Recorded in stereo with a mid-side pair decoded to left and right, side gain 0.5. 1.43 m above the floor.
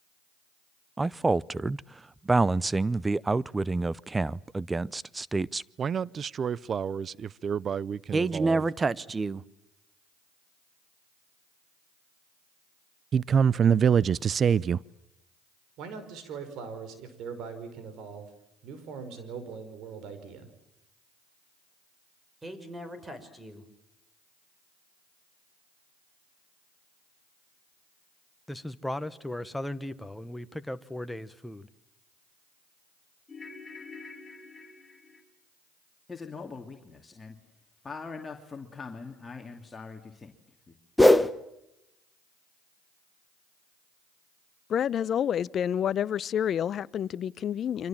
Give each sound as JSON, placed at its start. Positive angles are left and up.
{"t": 1.0, "sound": "a man speaking", "azimuth_deg": -20, "distance_m": 0.6}
{"t": 5.8, "sound": "a man speaking", "azimuth_deg": -45, "distance_m": 0.6}
{"t": 8.1, "sound": "a man speaking", "azimuth_deg": -25, "distance_m": 0.9}
{"t": 13.1, "sound": "a man speaking", "azimuth_deg": -45, "distance_m": 0.5}
{"t": 15.8, "sound": "a man speaking", "azimuth_deg": -70, "distance_m": 5.0}
{"t": 22.4, "sound": "a man speaking", "azimuth_deg": -15, "distance_m": 5.5}
{"t": 28.5, "sound": "a man speaking", "azimuth_deg": 5, "distance_m": 1.4}
{"t": 33.3, "sound": "a ringtone", "azimuth_deg": 20, "distance_m": 7.5}
{"t": 36.1, "sound": "a man speaking", "azimuth_deg": 25, "distance_m": 2.5}
{"t": 41.0, "sound": "a whoosh", "azimuth_deg": 5, "distance_m": 1.3}
{"t": 44.7, "sound": "a woman speaking", "azimuth_deg": 50, "distance_m": 0.7}